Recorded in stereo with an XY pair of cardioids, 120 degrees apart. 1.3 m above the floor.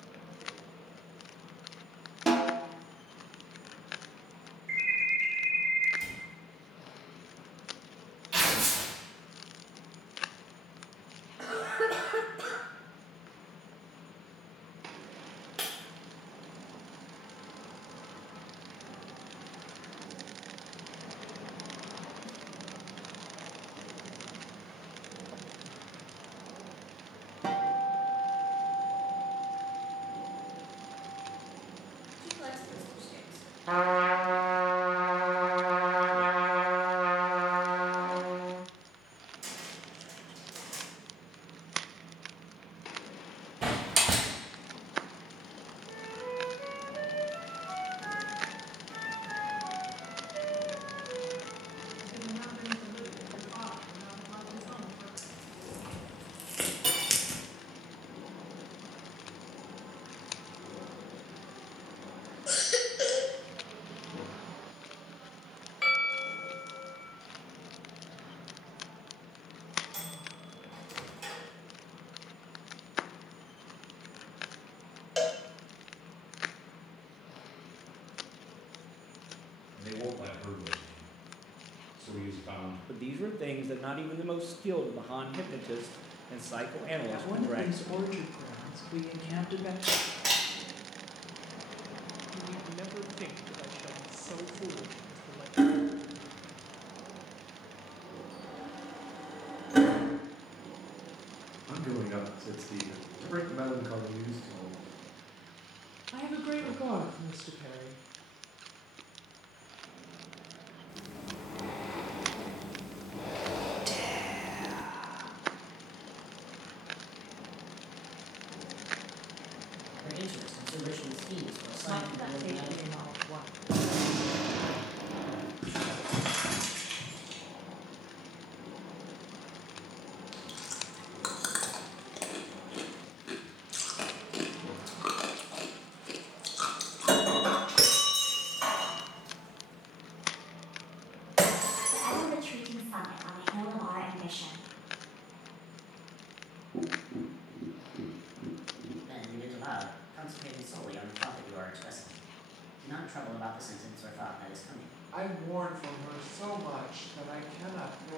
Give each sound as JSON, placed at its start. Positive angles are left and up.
{"t": 2.3, "sound": "a snare drum", "azimuth_deg": -30, "distance_m": 1.1}
{"t": 4.7, "sound": "an alarm", "azimuth_deg": -50, "distance_m": 1.4}
{"t": 6.0, "sound": "a cupboard door", "azimuth_deg": -35, "distance_m": 1.8}
{"t": 8.3, "sound": "tearing paper", "azimuth_deg": -60, "distance_m": 1.5}
{"t": 11.4, "sound": "a cough", "azimuth_deg": -45, "distance_m": 1.6}
{"t": 15.6, "sound": "breaking glass", "azimuth_deg": -10, "distance_m": 1.1}
{"t": 22.2, "sound": "a snare drum", "azimuth_deg": 50, "distance_m": 1.3}
{"t": 27.4, "sound": "a guitar", "azimuth_deg": -40, "distance_m": 0.7}
{"t": 32.2, "sound": "a man speaking", "azimuth_deg": -30, "distance_m": 1.4}
{"t": 33.7, "sound": "a trumpet", "azimuth_deg": -30, "distance_m": 0.9}
{"t": 39.4, "sound": "a cupboard door", "azimuth_deg": -55, "distance_m": 1.0}
{"t": 43.6, "sound": "a door slam", "azimuth_deg": -45, "distance_m": 1.8}
{"t": 45.9, "sound": "a flute", "azimuth_deg": -45, "distance_m": 1.1}
{"t": 52.0, "sound": "a woman speaking", "azimuth_deg": -35, "distance_m": 1.9}
{"t": 55.2, "sound": "tearing paper", "azimuth_deg": -10, "distance_m": 0.7}
{"t": 56.8, "sound": "cutlery clinking", "azimuth_deg": -70, "distance_m": 1.8}
{"t": 62.5, "sound": "a baby crying", "azimuth_deg": 35, "distance_m": 0.6}
{"t": 65.8, "sound": "a bell", "azimuth_deg": 15, "distance_m": 1.1}
{"t": 69.9, "sound": "a microwave", "azimuth_deg": -50, "distance_m": 1.8}
{"t": 75.2, "sound": "a cowbell", "azimuth_deg": -5, "distance_m": 0.7}
{"t": 79.8, "sound": "a man speaking", "azimuth_deg": -40, "distance_m": 1.8}
{"t": 82.9, "sound": "a man speaking", "azimuth_deg": -30, "distance_m": 0.6}
{"t": 87.1, "sound": "a woman speaking", "azimuth_deg": 55, "distance_m": 1.0}
{"t": 89.8, "sound": "a camera shutter", "azimuth_deg": -50, "distance_m": 1.7}
{"t": 92.3, "sound": "a woman speaking", "azimuth_deg": -35, "distance_m": 0.6}
{"t": 95.6, "sound": "hammering", "azimuth_deg": -20, "distance_m": 0.8}
{"t": 101.7, "sound": "a man speaking", "azimuth_deg": -40, "distance_m": 1.3}
{"t": 106.1, "sound": "a woman speaking", "azimuth_deg": -45, "distance_m": 0.7}
{"t": 110.9, "sound": "breathing", "azimuth_deg": 25, "distance_m": 0.9}
{"t": 113.8, "sound": "whispering", "azimuth_deg": -30, "distance_m": 0.8}
{"t": 120.0, "sound": "a man speaking", "azimuth_deg": -55, "distance_m": 1.7}
{"t": 121.9, "sound": "a woman speaking", "azimuth_deg": -70, "distance_m": 0.5}
{"t": 123.7, "sound": "a gunshot", "azimuth_deg": -60, "distance_m": 0.6}
{"t": 125.6, "sound": "crumpling", "azimuth_deg": -30, "distance_m": 1.0}
{"t": 130.3, "sound": "chewing", "azimuth_deg": 25, "distance_m": 0.6}
{"t": 137.1, "sound": "breaking glass", "azimuth_deg": -40, "distance_m": 1.9}
{"t": 141.9, "sound": "a woman speaking", "azimuth_deg": -55, "distance_m": 1.3}
{"t": 146.7, "sound": "tapping", "azimuth_deg": -50, "distance_m": 1.1}
{"t": 149.1, "sound": "a man speaking", "azimuth_deg": -40, "distance_m": 2.0}
{"t": 155.1, "sound": "a woman speaking", "azimuth_deg": -50, "distance_m": 1.4}